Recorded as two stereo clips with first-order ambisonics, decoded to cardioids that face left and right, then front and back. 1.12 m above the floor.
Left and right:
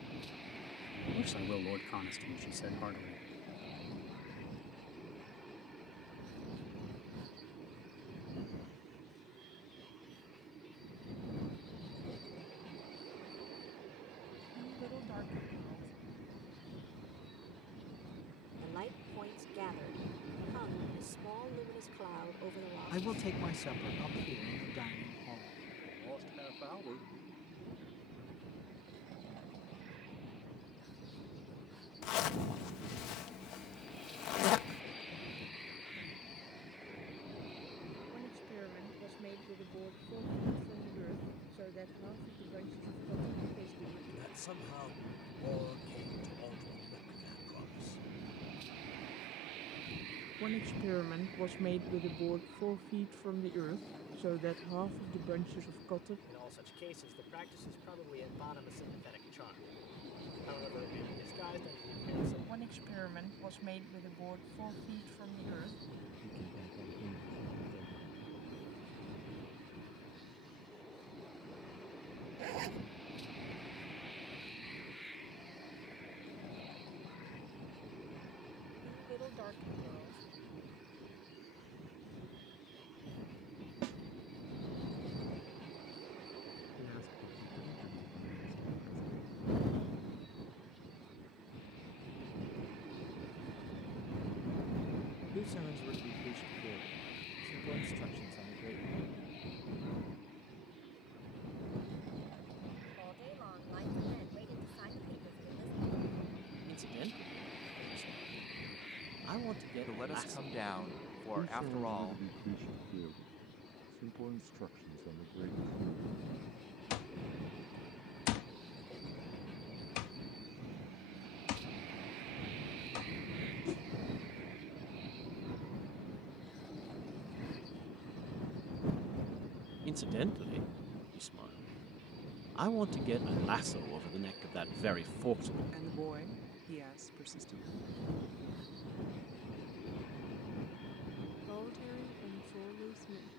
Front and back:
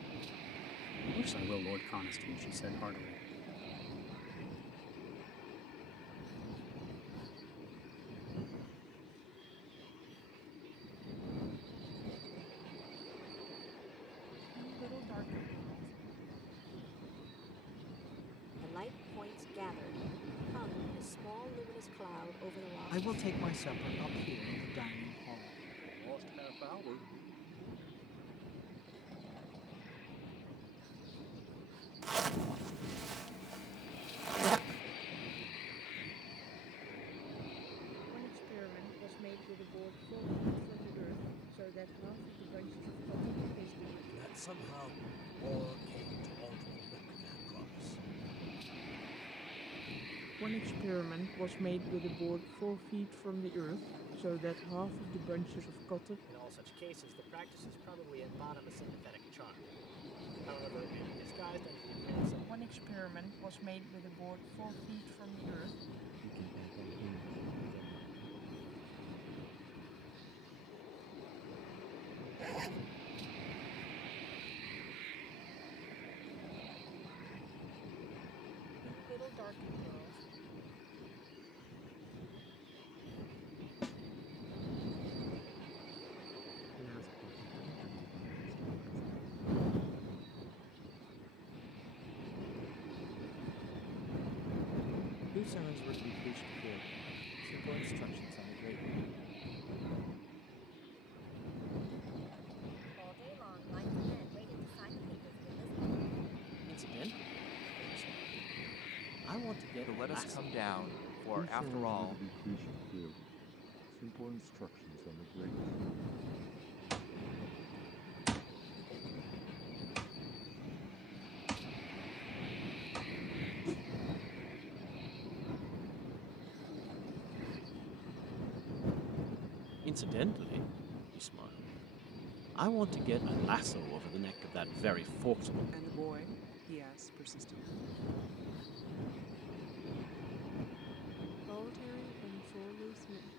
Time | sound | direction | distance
1.1 | a man speaking | 65° left | ?
14.6 | a woman speaking | 120° right | ?
18.6 | a woman speaking | 90° right | ?
22.9 | a man speaking | 40° left | ?
25.9 | a man speaking | 165° right | ?
32.0 | a zipper | 115° left | ?
38.1 | a woman speaking | 155° right | ?
44.1 | a man speaking | 80° left | ?
50.4 | a woman speaking | 105° right | ?
56.3 | a man speaking | 130° left | ?
62.5 | a woman speaking | 125° right | ?
66.2 | a man speaking | 170° right | ?
72.4 | a zipper | 110° right | ?
78.8 | a woman speaking | 125° right | ?
83.8 | a snare drum | 80° right | ?
86.8 | a man speaking | 95° left | ?
95.3 | a man speaking | 20° left | ?
103.0 | a woman speaking | 105° right | ?
106.7 | a man speaking | 90° right | ?
109.9 | a man speaking | 10° left | ?
111.3 | a man speaking | 105° right | ?
116.9 | an alarm clock | 105° left | ?
123.7 | a whoosh | 85° left | ?
129.8 | a man speaking | 150° right | ?
135.7 | a woman speaking | 145° right | ?
141.5 | a woman speaking | 65° left | ?